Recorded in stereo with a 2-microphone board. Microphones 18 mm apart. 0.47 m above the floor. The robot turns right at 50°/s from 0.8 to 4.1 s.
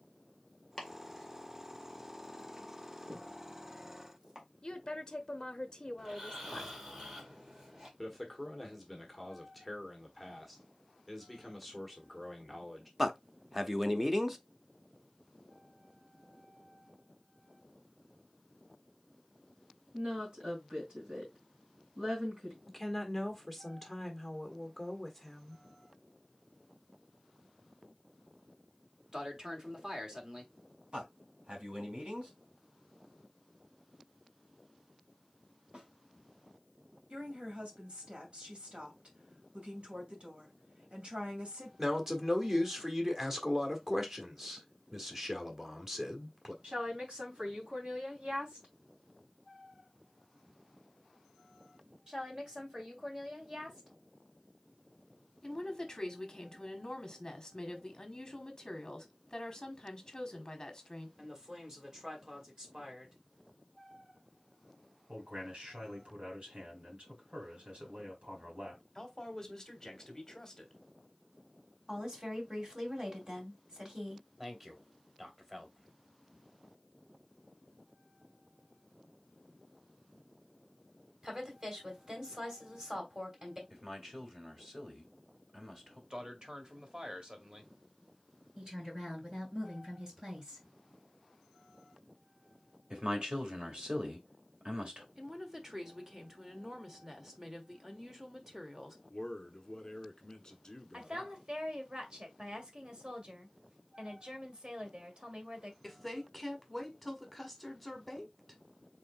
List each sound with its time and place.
0.8 s chopping: 30° left (ahead or behind), 1.8 m; by 4.5 s 40° right (ahead or behind), 1.8 m
4.6 s a woman speaking: 25° left (ahead or behind), 0.7 m
6.0 s snoring: 30° right (ahead or behind), 1.8 m
8.0 s a man speaking: 5° right (ahead or behind), 1.4 m
13.0 s a man speaking: 20° right (ahead or behind), 0.8 m
19.9 s a woman speaking: 60° right (ahead or behind), 2.5 m
22.7 s a woman speaking: 5° right (ahead or behind), 1.5 m
29.1 s a man speaking: 35° right (ahead or behind), 1.4 m
30.9 s a man speaking: 65° right (ahead or behind), 3.5 m
35.7 s a snare drum: 60° right (ahead or behind), 3 m
37.1 s a woman speaking: 70° right (ahead or behind), 2.5 m
41.8 s a man speaking: 25° right (ahead or behind), 1.4 m
46.6 s a woman speaking: 65° right (ahead or behind), 3 m
52.1 s a woman speaking: 40° right (ahead or behind), 2.5 m
55.4 s a woman speaking: 20° left (ahead or behind), 1.3 m
61.2 s a man speaking: 35° right (ahead or behind), 2.5 m
65.1 s a man speaking: 75° right (ahead or behind), 3 m
69.0 s a man speaking: 15° left (ahead or behind), 1.6 m
71.9 s a woman speaking: 40° right (ahead or behind), 2.5 m
74.4 s a man speaking: 15° right (ahead or behind), 2 m
81.2 s a woman speaking: 40° right (ahead or behind), 3 m
83.7 s a man speaking: 30° right (ahead or behind), 2 m
86.1 s a man speaking: 45° right (ahead or behind), 1.7 m
88.6 s a woman speaking: 40° right (ahead or behind), 3.5 m
92.9 s a man speaking: 50° right (ahead or behind), 2.0 m
95.2 s a woman speaking: 25° right (ahead or behind), 1.2 m
99.1 s a man speaking: 30° left (ahead or behind), 1.2 m
100.9 s a woman speaking: 55° right (ahead or behind), 1.7 m
105.8 s a woman speaking: centre (ahead or behind), 1.7 m